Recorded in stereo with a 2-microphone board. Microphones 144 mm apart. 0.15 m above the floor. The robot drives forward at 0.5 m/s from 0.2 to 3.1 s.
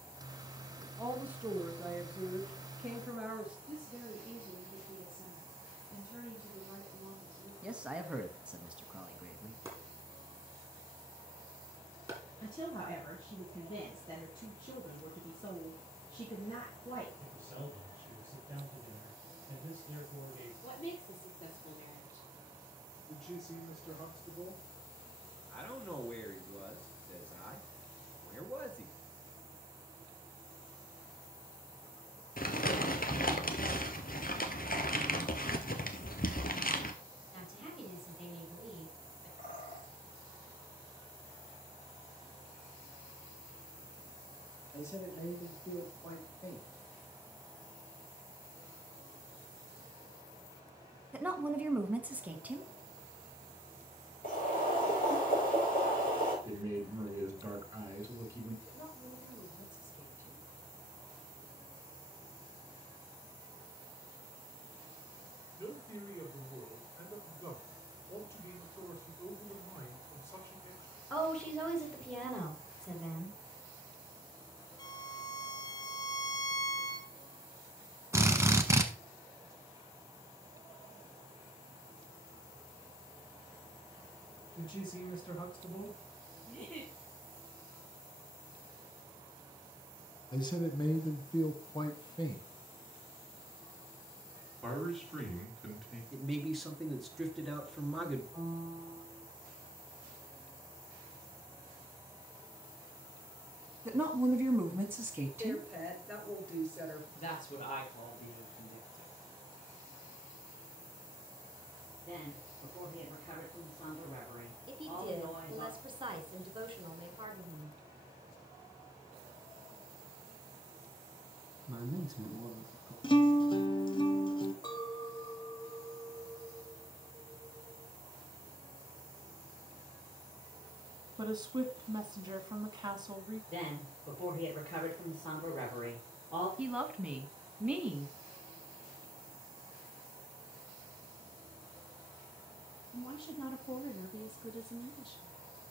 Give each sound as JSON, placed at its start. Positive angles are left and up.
{"t": 1.0, "sound": "a woman speaking", "side_deg": -10, "distance_m": 1.4}
{"t": 3.7, "sound": "a woman speaking", "side_deg": -15, "distance_m": 2.5}
{"t": 7.6, "sound": "a man speaking", "side_deg": -5, "distance_m": 1.1}
{"t": 9.7, "sound": "chopping", "side_deg": -15, "distance_m": 2.5}
{"t": 12.4, "sound": "a woman speaking", "side_deg": 30, "distance_m": 2.5}
{"t": 17.2, "sound": "a man speaking", "side_deg": -15, "distance_m": 4.5}
{"t": 20.6, "sound": "a woman speaking", "side_deg": 55, "distance_m": 5.0}
{"t": 23.1, "sound": "a woman speaking", "side_deg": 5, "distance_m": 4.0}
{"t": 25.5, "sound": "a man speaking", "side_deg": 10, "distance_m": 2.0}
{"t": 32.4, "sound": "crumpling", "side_deg": 70, "distance_m": 1.0}
{"t": 37.3, "sound": "a woman speaking", "side_deg": 0, "distance_m": 6.5}
{"t": 39.4, "sound": "a bird", "side_deg": 55, "distance_m": 3.0}
{"t": 44.7, "sound": "a man speaking", "side_deg": 20, "distance_m": 4.5}
{"t": 51.1, "sound": "a woman speaking", "side_deg": -10, "distance_m": 1.0}
{"t": 54.2, "sound": "boiling", "side_deg": 65, "distance_m": 4.0}
{"t": 56.5, "sound": "a man speaking", "side_deg": -20, "distance_m": 2.5}
{"t": 58.6, "sound": "a woman speaking", "side_deg": 15, "distance_m": 5.5}
{"t": 65.5, "sound": "a man speaking", "side_deg": 20, "distance_m": 4.5}
{"t": 71.1, "sound": "a woman speaking", "side_deg": 5, "distance_m": 3.5}
{"t": 74.8, "sound": "a violin", "side_deg": 25, "distance_m": 0.8}
{"t": 78.1, "sound": "a drill", "side_deg": -20, "distance_m": 0.8}
{"t": 84.6, "sound": "a woman speaking", "side_deg": 30, "distance_m": 1.8}
{"t": 86.5, "sound": "a giggle", "side_deg": 10, "distance_m": 3.5}
{"t": 90.3, "sound": "a man speaking", "side_deg": 30, "distance_m": 1.3}
{"t": 94.6, "sound": "a man speaking", "side_deg": 0, "distance_m": 3.0}
{"t": 96.1, "sound": "a man speaking", "side_deg": 0, "distance_m": 1.8}
{"t": 98.3, "sound": "a piano", "side_deg": -10, "distance_m": 6.5}
{"t": 103.8, "sound": "a woman speaking", "side_deg": -15, "distance_m": 1.2}
{"t": 105.4, "sound": "a woman speaking", "side_deg": 5, "distance_m": 4.0}
{"t": 107.2, "sound": "a man speaking", "side_deg": 55, "distance_m": 3.0}
{"t": 112.1, "sound": "a woman speaking", "side_deg": 35, "distance_m": 4.0}
{"t": 114.7, "sound": "a woman speaking", "side_deg": -35, "distance_m": 1.6}
{"t": 121.7, "sound": "a man speaking", "side_deg": -25, "distance_m": 1.8}
{"t": 123.0, "sound": "a guitar", "side_deg": 30, "distance_m": 0.6}
{"t": 124.6, "sound": "a clink", "side_deg": 30, "distance_m": 0.9}
{"t": 131.2, "sound": "a woman speaking", "side_deg": -30, "distance_m": 1.2}
{"t": 133.5, "sound": "a woman speaking", "side_deg": 10, "distance_m": 7.0}
{"t": 136.6, "sound": "a woman speaking", "side_deg": -10, "distance_m": 1.1}
{"t": 142.9, "sound": "a woman speaking", "side_deg": 30, "distance_m": 3.0}